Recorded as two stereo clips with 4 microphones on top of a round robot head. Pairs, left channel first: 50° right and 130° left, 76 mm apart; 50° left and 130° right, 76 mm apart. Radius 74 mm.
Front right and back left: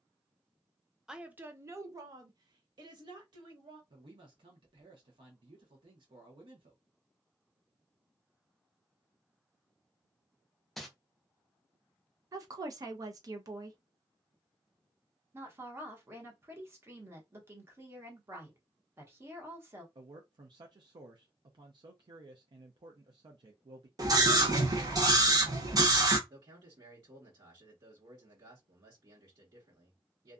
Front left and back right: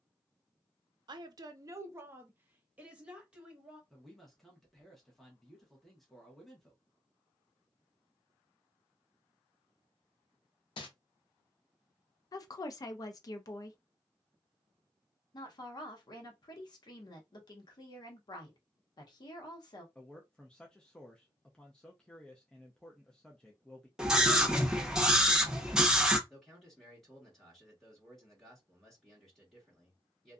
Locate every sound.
1.1 s a woman speaking: 145° right, 0.5 m; by 3.8 s 150° left, 1.6 m
3.9 s a man speaking: 135° left, 0.9 m
10.8 s crumpling: 40° left, 0.6 m
12.3 s a woman speaking: 90° left, 0.6 m
15.3 s a woman speaking: 75° left, 0.9 m
19.9 s a man speaking: 130° left, 0.5 m
24.0 s a scream: 150° left, 1.0 m
26.3 s a man speaking: 135° left, 1.3 m